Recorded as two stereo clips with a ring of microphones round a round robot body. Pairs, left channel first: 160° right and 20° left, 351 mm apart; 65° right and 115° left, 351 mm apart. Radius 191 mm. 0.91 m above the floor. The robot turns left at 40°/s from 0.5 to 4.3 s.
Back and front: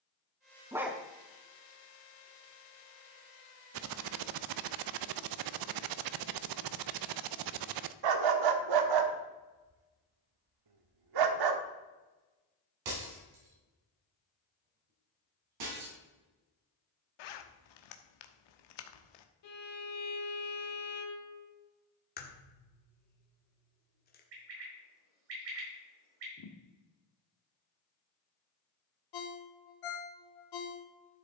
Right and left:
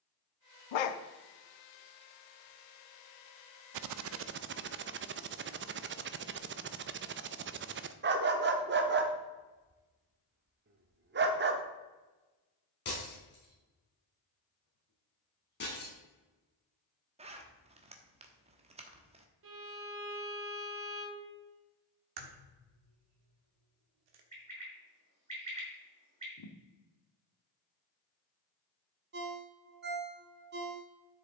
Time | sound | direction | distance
0.7 | a dog barking | 60° right | 0.8 m
3.7 | typing on a keyboard | 75° left | 0.5 m
8.0 | a dog barking | 50° left | 0.9 m
12.8 | breaking glass | 5° right | 3.5 m
17.2 | a zipper | 175° right | 1.1 m
19.4 | a violin | 170° left | 2.5 m
22.2 | a crack | 135° left | 1.6 m
24.3 | a bird | 40° left | 5 m
26.4 | a thud | 110° right | 1.1 m
29.1 | a ringtone | 175° left | 1.3 m